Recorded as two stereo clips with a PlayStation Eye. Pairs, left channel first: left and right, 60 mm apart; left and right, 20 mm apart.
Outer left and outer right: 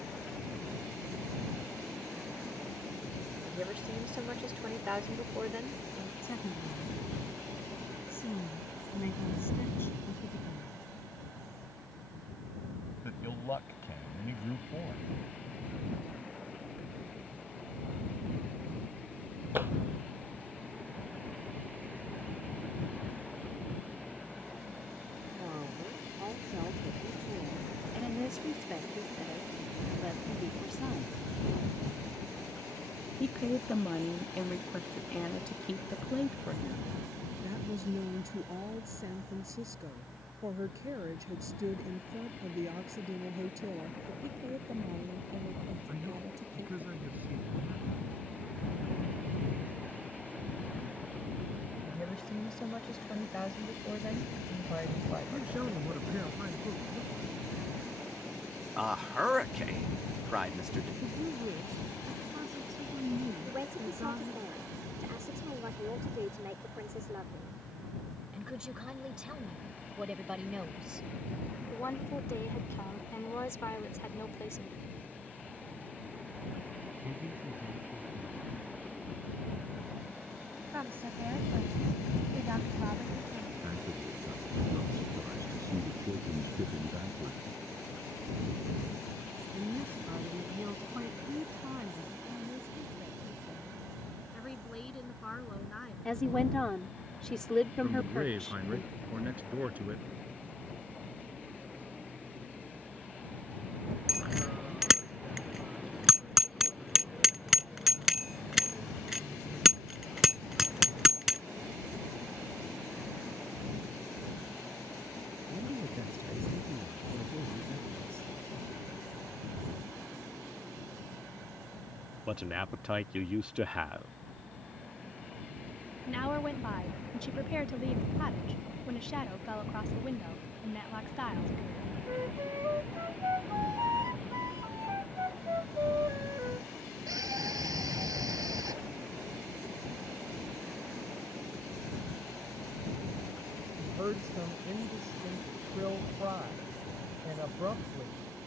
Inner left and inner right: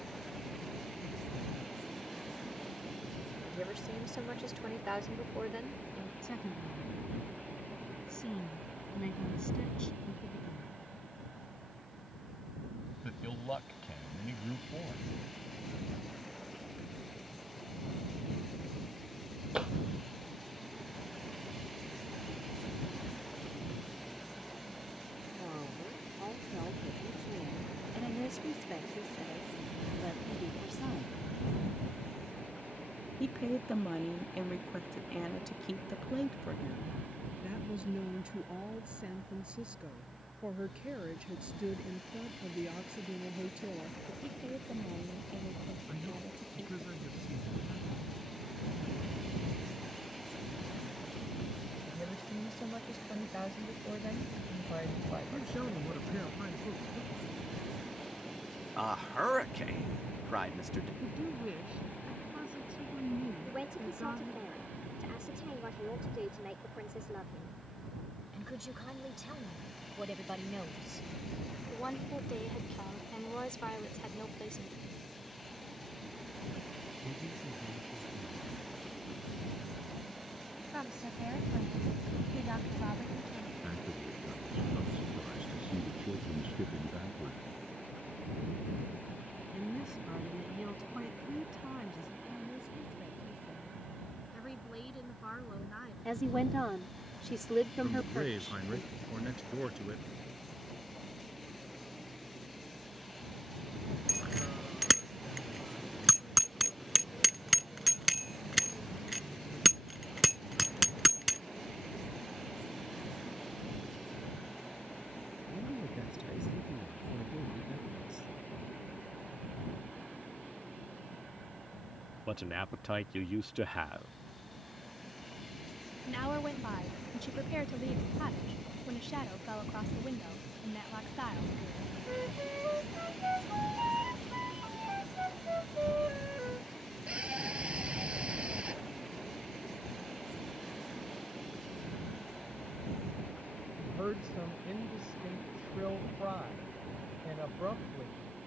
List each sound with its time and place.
3.5 s a woman speaking: 25° right (ahead or behind)
6.2 s a woman speaking: 45° left (ahead or behind)
13.0 s a man speaking: 50° left (ahead or behind)
19.6 s tapping: 40° right (ahead or behind)
25.4 s a woman speaking: 45° right (ahead or behind)
27.9 s a woman speaking: 15° right (ahead or behind)
33.2 s a woman speaking: 20° left (ahead or behind)
37.4 s a woman speaking: 65° right (ahead or behind)
44.2 s a woman speaking: 65° right (ahead or behind)
45.9 s a man speaking: 25° right (ahead or behind)
51.9 s a woman speaking: 10° left (ahead or behind)
55.3 s a man speaking: 20° right (ahead or behind)
58.8 s a man speaking: 10° right (ahead or behind)
61.0 s a woman speaking: 75° right (ahead or behind)
63.5 s a man speaking: 60° right (ahead or behind)
68.3 s a woman speaking: 10° right (ahead or behind)
71.7 s a woman speaking: 50° left (ahead or behind)
77.0 s a man speaking: 30° right (ahead or behind)
80.7 s a woman speaking: 40° right (ahead or behind)
83.6 s a man speaking: 80° right
89.5 s a woman speaking: 35° right (ahead or behind)
92.2 s a woman speaking: 40° right (ahead or behind)
94.3 s a woman speaking: 10° left (ahead or behind)
96.0 s a woman speaking: 15° left (ahead or behind)
97.8 s a man speaking: 25° right (ahead or behind)
104.1 s a bicycle bell: 5° right (ahead or behind)
115.5 s a woman speaking: 45° right (ahead or behind)
122.3 s a man speaking: 20° right (ahead or behind)
126.1 s a woman speaking: 10° left (ahead or behind)
132.1 s a flute: 65° right (ahead or behind)
137.1 s a scream: 80° right
143.8 s a woman speaking: 60° right (ahead or behind)